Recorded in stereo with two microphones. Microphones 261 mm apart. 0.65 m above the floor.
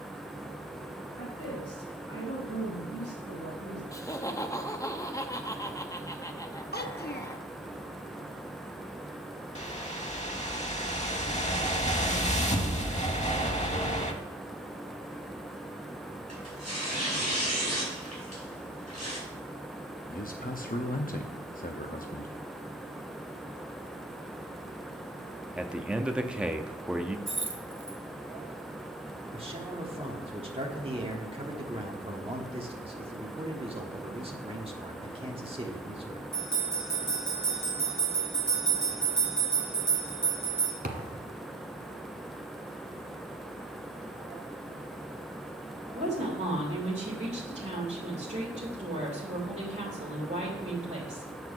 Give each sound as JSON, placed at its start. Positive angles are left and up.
{"t": 1.2, "sound": "a woman speaking", "side_deg": 55, "distance_m": 4.0}
{"t": 3.9, "sound": "laughter", "side_deg": 10, "distance_m": 0.6}
{"t": 6.7, "sound": "a child speaking", "side_deg": 40, "distance_m": 0.7}
{"t": 9.6, "sound": "a whoosh", "side_deg": 25, "distance_m": 0.9}
{"t": 16.3, "sound": "tearing paper", "side_deg": 80, "distance_m": 4.5}
{"t": 20.1, "sound": "a man speaking", "side_deg": 35, "distance_m": 0.6}
{"t": 25.6, "sound": "a man speaking", "side_deg": -5, "distance_m": 0.6}
{"t": 27.3, "sound": "keys jangling", "side_deg": -45, "distance_m": 1.0}
{"t": 29.3, "sound": "a man speaking", "side_deg": -20, "distance_m": 1.4}
{"t": 36.3, "sound": "a bell", "side_deg": 50, "distance_m": 3.5}
{"t": 40.8, "sound": "a thud", "side_deg": -35, "distance_m": 1.0}
{"t": 45.9, "sound": "a woman speaking", "side_deg": -25, "distance_m": 2.5}